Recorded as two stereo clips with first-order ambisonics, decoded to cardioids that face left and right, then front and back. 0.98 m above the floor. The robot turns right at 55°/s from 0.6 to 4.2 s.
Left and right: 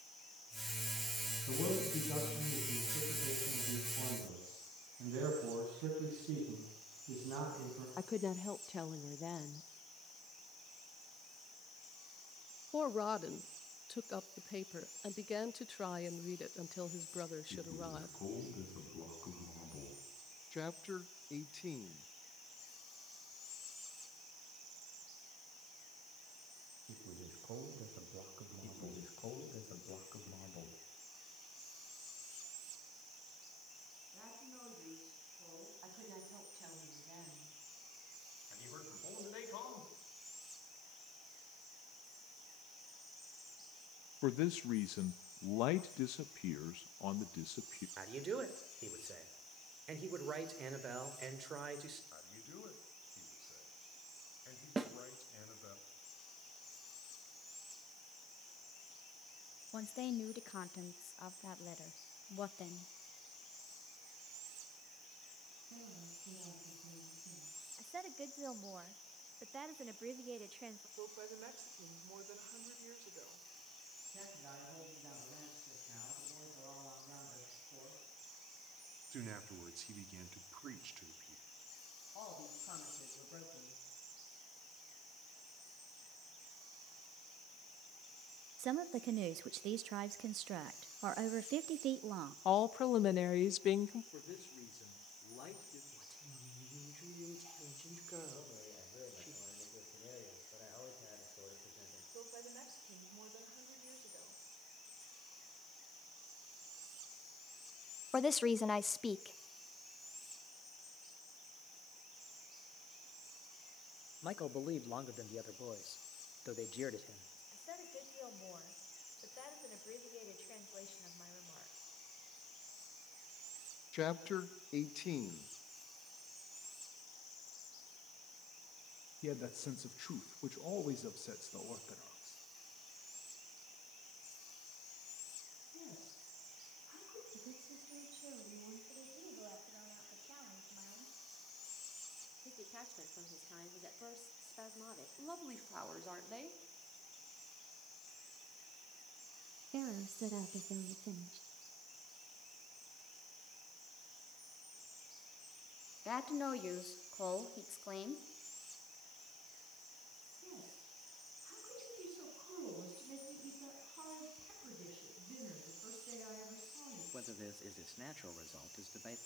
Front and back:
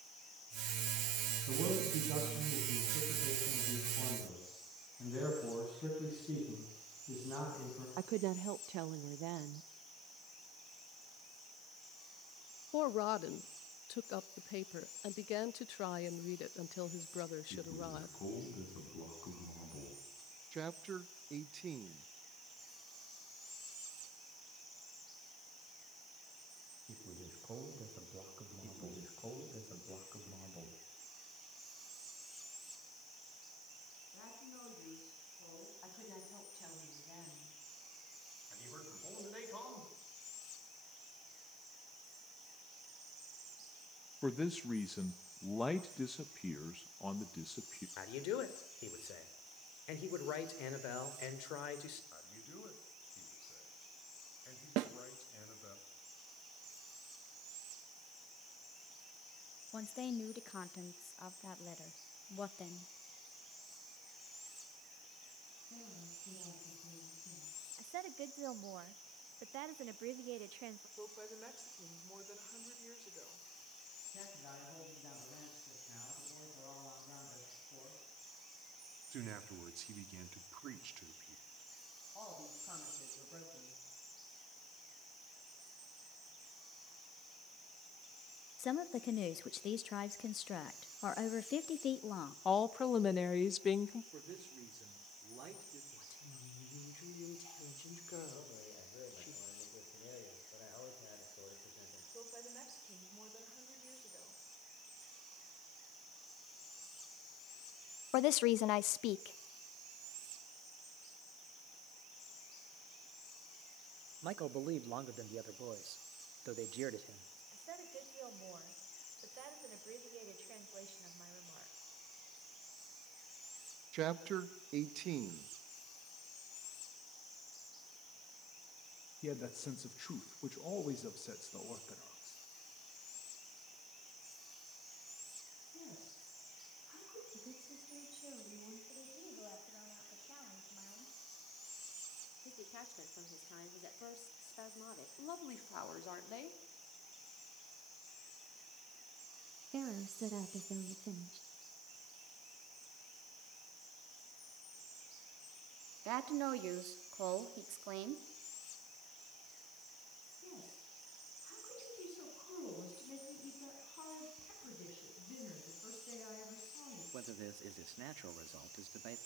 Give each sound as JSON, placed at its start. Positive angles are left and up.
{"t": 1.5, "sound": "a man speaking", "azimuth_deg": 145, "distance_m": 9.0}
{"t": 8.0, "sound": "a woman speaking", "azimuth_deg": 160, "distance_m": 0.5}
{"t": 12.7, "sound": "a woman speaking", "azimuth_deg": 20, "distance_m": 0.6}
{"t": 17.5, "sound": "a man speaking", "azimuth_deg": 40, "distance_m": 9.5}
{"t": 20.5, "sound": "a man speaking", "azimuth_deg": 145, "distance_m": 0.7}
{"t": 26.9, "sound": "a man speaking", "azimuth_deg": -110, "distance_m": 4.0}
{"t": 28.6, "sound": "a man speaking", "azimuth_deg": 75, "distance_m": 5.5}
{"t": 34.1, "sound": "a woman speaking", "azimuth_deg": -5, "distance_m": 9.5}
{"t": 35.8, "sound": "a woman speaking", "azimuth_deg": -55, "distance_m": 9.0}
{"t": 38.5, "sound": "a man speaking", "azimuth_deg": 75, "distance_m": 8.5}
{"t": 44.2, "sound": "a man speaking", "azimuth_deg": 80, "distance_m": 0.8}
{"t": 48.0, "sound": "a man speaking", "azimuth_deg": -30, "distance_m": 3.0}
{"t": 52.1, "sound": "a man speaking", "azimuth_deg": 55, "distance_m": 4.0}
{"t": 54.8, "sound": "a snare drum", "azimuth_deg": -160, "distance_m": 1.6}
{"t": 59.7, "sound": "a woman speaking", "azimuth_deg": 60, "distance_m": 1.0}
{"t": 65.7, "sound": "a woman speaking", "azimuth_deg": -70, "distance_m": 9.5}
{"t": 67.8, "sound": "a woman speaking", "azimuth_deg": -160, "distance_m": 1.1}
{"t": 71.0, "sound": "a woman speaking", "azimuth_deg": -90, "distance_m": 4.0}
{"t": 74.1, "sound": "a man speaking", "azimuth_deg": -40, "distance_m": 7.5}
{"t": 79.1, "sound": "a man speaking", "azimuth_deg": -140, "distance_m": 2.5}
{"t": 82.2, "sound": "a woman speaking", "azimuth_deg": 75, "distance_m": 6.5}
{"t": 88.6, "sound": "a woman speaking", "azimuth_deg": -50, "distance_m": 1.1}
{"t": 92.5, "sound": "a woman speaking", "azimuth_deg": 55, "distance_m": 0.8}
{"t": 94.1, "sound": "a man speaking", "azimuth_deg": 125, "distance_m": 3.5}
{"t": 95.9, "sound": "a woman speaking", "azimuth_deg": -5, "distance_m": 3.5}
{"t": 98.3, "sound": "a man speaking", "azimuth_deg": 30, "distance_m": 4.0}
{"t": 102.1, "sound": "a woman speaking", "azimuth_deg": -95, "distance_m": 4.5}
{"t": 108.1, "sound": "a woman speaking", "azimuth_deg": 15, "distance_m": 0.7}
{"t": 114.2, "sound": "a man speaking", "azimuth_deg": 145, "distance_m": 0.9}
{"t": 117.5, "sound": "a woman speaking", "azimuth_deg": 135, "distance_m": 4.5}
{"t": 123.9, "sound": "a man speaking", "azimuth_deg": 140, "distance_m": 1.3}
{"t": 129.2, "sound": "a man speaking", "azimuth_deg": 55, "distance_m": 1.5}
{"t": 135.7, "sound": "a woman speaking", "azimuth_deg": 55, "distance_m": 10.0}
{"t": 137.3, "sound": "a woman speaking", "azimuth_deg": -90, "distance_m": 6.0}
{"t": 138.9, "sound": "a woman speaking", "azimuth_deg": -60, "distance_m": 5.0}
{"t": 142.4, "sound": "a woman speaking", "azimuth_deg": 15, "distance_m": 2.5}
{"t": 145.2, "sound": "a woman speaking", "azimuth_deg": 0, "distance_m": 2.5}
{"t": 149.7, "sound": "a woman speaking", "azimuth_deg": -125, "distance_m": 1.3}
{"t": 156.1, "sound": "a woman speaking", "azimuth_deg": 155, "distance_m": 2.5}
{"t": 160.4, "sound": "a woman speaking", "azimuth_deg": -40, "distance_m": 8.5}
{"t": 167.1, "sound": "a man speaking", "azimuth_deg": 180, "distance_m": 1.7}